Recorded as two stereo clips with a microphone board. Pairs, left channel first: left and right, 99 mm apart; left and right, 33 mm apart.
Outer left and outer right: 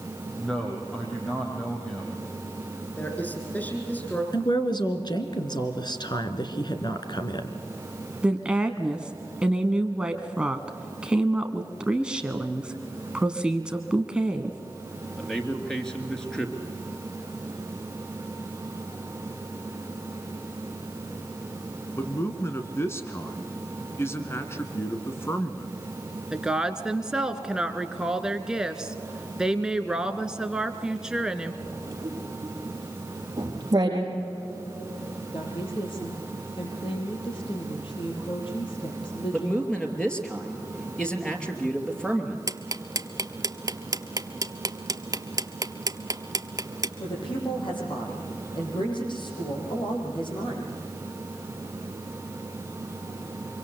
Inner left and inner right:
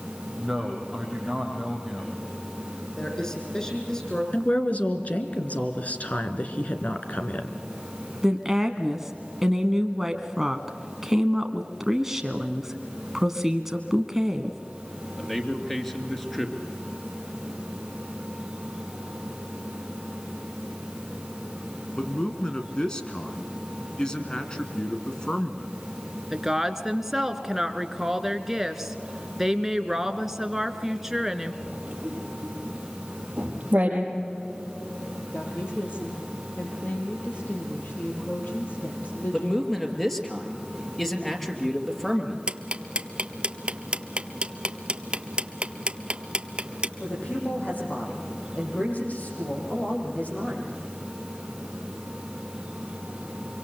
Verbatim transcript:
No, I do not know him. There is sufficient historical... And where was old Jenkins all this time that he had not come in? Then Agnes, in a new white frock, came up with three shillings, proceeds of bouquets. A neighbor hastened this tribute. But movement of this kind is an attribute of the firmament. The gods themselves cannot recall their gifts. They may rob us of our future and... Imp- right. But movement of this kind is an attribute of the firmament. For the pupil has a body and brings it to school along with his mind.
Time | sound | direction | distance
0.4 | a man speaking | 5° left (ahead or behind) | 5.5 m
3.0 | a man speaking | 20° left (ahead or behind) | 7.5 m
4.3 | a woman speaking | 50° left (ahead or behind) | 2 m
8.2 | a woman speaking | 10° right (ahead or behind) | 1.0 m
15.2 | a man speaking | 5° left (ahead or behind) | 3 m
22.0 | a man speaking | 25° left (ahead or behind) | 1.4 m
26.3 | a woman speaking | 10° right (ahead or behind) | 1.6 m
31.6 | writing | 40° right (ahead or behind) | 4.5 m
35.3 | a woman speaking | 60° left (ahead or behind) | 3.5 m
39.3 | a man speaking | 10° left (ahead or behind) | 3 m
42.5 | ticking | 40° right (ahead or behind) | 0.7 m
47.0 | a man speaking | 55° left (ahead or behind) | 7.5 m